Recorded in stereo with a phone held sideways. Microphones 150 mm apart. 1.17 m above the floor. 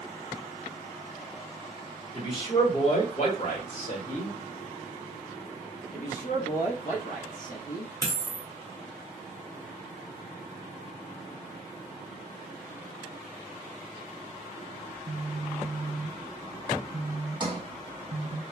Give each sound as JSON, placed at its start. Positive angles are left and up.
{"t": 2.1, "sound": "a man speaking", "side_deg": 45, "distance_m": 2.5}
{"t": 5.9, "sound": "a man speaking", "side_deg": 75, "distance_m": 1.1}
{"t": 8.0, "sound": "a dropped coin", "side_deg": 20, "distance_m": 1.0}
{"t": 14.9, "sound": "a phone buzzing", "side_deg": -40, "distance_m": 0.8}
{"t": 17.4, "sound": "a sliding door", "side_deg": -30, "distance_m": 0.8}